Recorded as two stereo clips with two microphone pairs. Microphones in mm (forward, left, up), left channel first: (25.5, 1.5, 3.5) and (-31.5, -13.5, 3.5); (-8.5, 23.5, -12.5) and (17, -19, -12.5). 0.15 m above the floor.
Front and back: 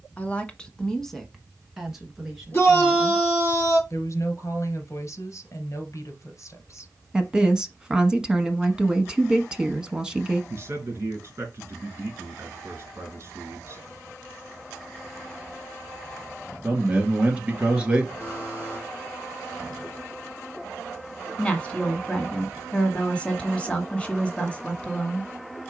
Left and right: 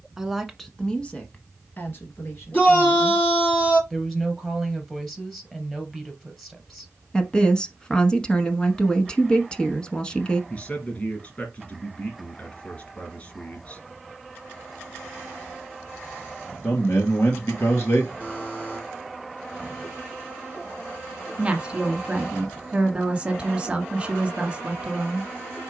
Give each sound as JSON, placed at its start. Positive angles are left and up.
{"t": 0.2, "sound": "a woman speaking", "azimuth_deg": 10, "distance_m": 1.1}
{"t": 2.5, "sound": "a shout", "azimuth_deg": 70, "distance_m": 4.0}
{"t": 3.9, "sound": "a woman speaking", "azimuth_deg": 40, "distance_m": 2.0}
{"t": 7.1, "sound": "a woman speaking", "azimuth_deg": 140, "distance_m": 1.0}
{"t": 10.5, "sound": "a man speaking", "azimuth_deg": 170, "distance_m": 2.5}
{"t": 16.6, "sound": "a man speaking", "azimuth_deg": 125, "distance_m": 1.9}
{"t": 18.2, "sound": "a buzzer", "azimuth_deg": 65, "distance_m": 3.0}
{"t": 21.4, "sound": "a woman speaking", "azimuth_deg": -20, "distance_m": 1.6}